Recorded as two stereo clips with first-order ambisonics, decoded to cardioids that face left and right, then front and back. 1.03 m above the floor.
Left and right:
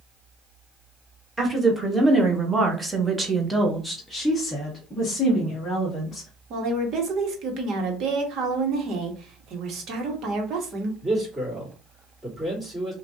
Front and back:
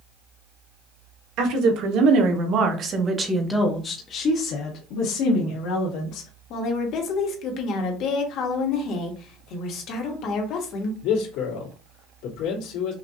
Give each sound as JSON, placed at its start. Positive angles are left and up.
{"t": 1.4, "sound": "a woman speaking", "azimuth_deg": -165, "distance_m": 1.6}
{"t": 6.5, "sound": "a woman speaking", "azimuth_deg": -45, "distance_m": 1.4}
{"t": 11.0, "sound": "a man speaking", "azimuth_deg": -5, "distance_m": 2.5}